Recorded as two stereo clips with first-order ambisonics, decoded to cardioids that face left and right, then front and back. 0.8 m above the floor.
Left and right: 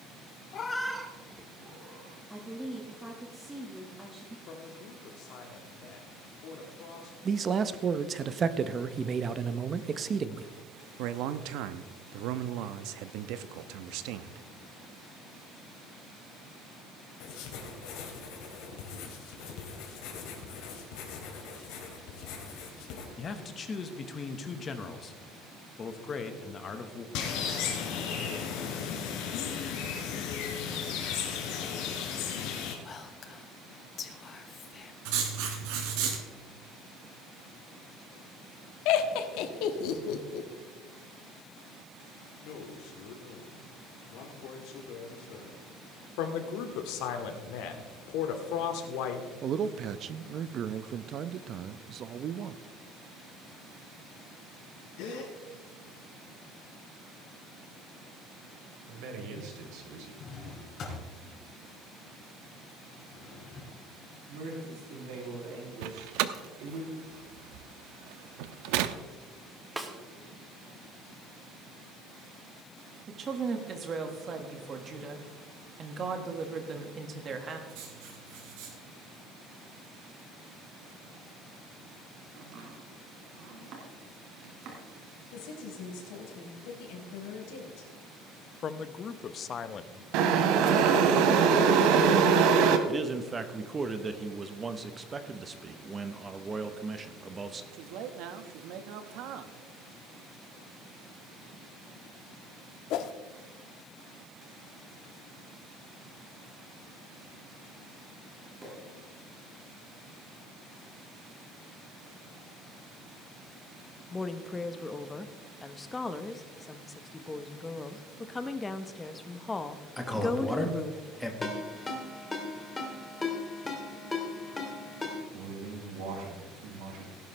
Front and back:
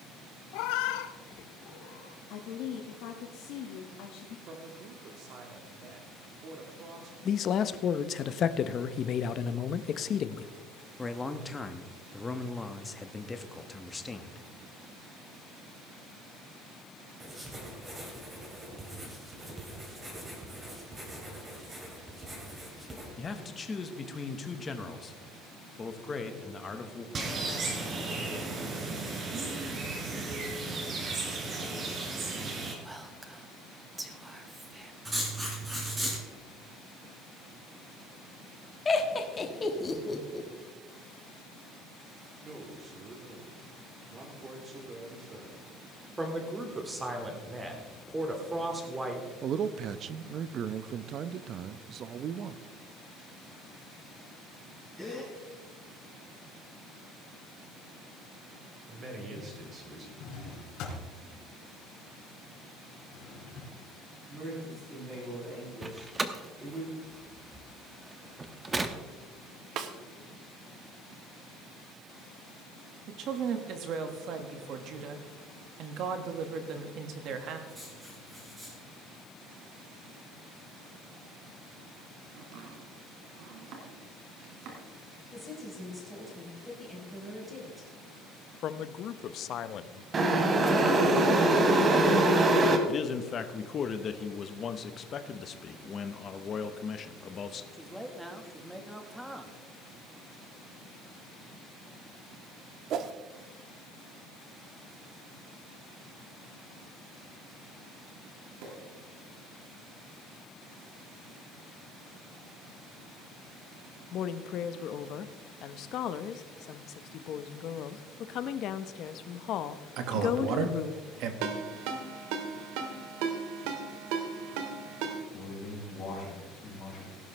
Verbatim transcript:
I believe if I could see you, I should be perfectly silent then. These last words had affected her, he made out in a moment, exceedingly. For a long time, the Roman laws had been difficult to understand. You have to choose between two generals, both great in the art of war. Welcome to our family. From the group of silent men poured a frost white. A little patching or gurning from time to time is all we want. In many instances, the children of Israel fled before Judah, and God delivered them into their hands. The citizens told him that the emperor did it. From the group of silent. It is in fact recorded that he was once expected to speak when on a royal commission above. She's late now, she's making up time. Morning prayers were over, and the scholars, some sixty boys and girls, were coming downstairs from the hall I call to go into water. the room. Empty.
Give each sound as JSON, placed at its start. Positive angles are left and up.
{"t": 0.5, "sound": "a cat meowing", "azimuth_deg": 35, "distance_m": 0.6}
{"t": 2.3, "sound": "a woman speaking", "azimuth_deg": -5, "distance_m": 1.5}
{"t": 4.5, "sound": "a man speaking", "azimuth_deg": 130, "distance_m": 1.4}
{"t": 7.2, "sound": "a man speaking", "azimuth_deg": -35, "distance_m": 0.6}
{"t": 11.0, "sound": "a man speaking", "azimuth_deg": -75, "distance_m": 0.8}
{"t": 17.2, "sound": "writing", "azimuth_deg": 100, "distance_m": 2.5}
{"t": 23.2, "sound": "a man speaking", "azimuth_deg": 55, "distance_m": 1.0}
{"t": 27.1, "sound": "a bird", "azimuth_deg": 115, "distance_m": 2.0}
{"t": 32.9, "sound": "whispering", "azimuth_deg": 110, "distance_m": 1.1}
{"t": 35.0, "sound": "writing", "azimuth_deg": -100, "distance_m": 3.0}
{"t": 38.9, "sound": "laughter", "azimuth_deg": 75, "distance_m": 1.3}
{"t": 42.4, "sound": "a man speaking", "azimuth_deg": 115, "distance_m": 2.5}
{"t": 46.2, "sound": "a man speaking", "azimuth_deg": 100, "distance_m": 1.9}
{"t": 49.4, "sound": "a man speaking", "azimuth_deg": -135, "distance_m": 0.5}
{"t": 55.0, "sound": "a gasp", "azimuth_deg": 85, "distance_m": 5.0}
{"t": 58.9, "sound": "a man speaking", "azimuth_deg": -115, "distance_m": 3.0}
{"t": 60.2, "sound": "a drawer", "azimuth_deg": 35, "distance_m": 3.0}
{"t": 64.3, "sound": "a man speaking", "azimuth_deg": -105, "distance_m": 6.5}
{"t": 65.8, "sound": "a door slam", "azimuth_deg": -105, "distance_m": 0.8}
{"t": 69.8, "sound": "a snare drum", "azimuth_deg": -170, "distance_m": 1.0}
{"t": 73.1, "sound": "a woman speaking", "azimuth_deg": -150, "distance_m": 1.4}
{"t": 77.7, "sound": "writing", "azimuth_deg": -95, "distance_m": 3.5}
{"t": 82.3, "sound": "chopping", "azimuth_deg": -140, "distance_m": 3.0}
{"t": 85.3, "sound": "a woman speaking", "azimuth_deg": 90, "distance_m": 4.0}
{"t": 88.6, "sound": "a man speaking", "azimuth_deg": 40, "distance_m": 0.6}
{"t": 90.1, "sound": "boiling", "azimuth_deg": -115, "distance_m": 1.2}
{"t": 92.9, "sound": "a man speaking", "azimuth_deg": -30, "distance_m": 0.7}
{"t": 97.7, "sound": "a man speaking", "azimuth_deg": -95, "distance_m": 1.2}
{"t": 102.9, "sound": "a whoosh", "azimuth_deg": 130, "distance_m": 0.6}
{"t": 108.6, "sound": "a pop", "azimuth_deg": -175, "distance_m": 3.5}
{"t": 114.1, "sound": "a woman speaking", "azimuth_deg": 20, "distance_m": 0.6}
{"t": 120.0, "sound": "a man speaking", "azimuth_deg": 175, "distance_m": 1.4}
{"t": 121.4, "sound": "a ringtone", "azimuth_deg": 170, "distance_m": 1.9}
{"t": 125.3, "sound": "a man speaking", "azimuth_deg": -65, "distance_m": 4.5}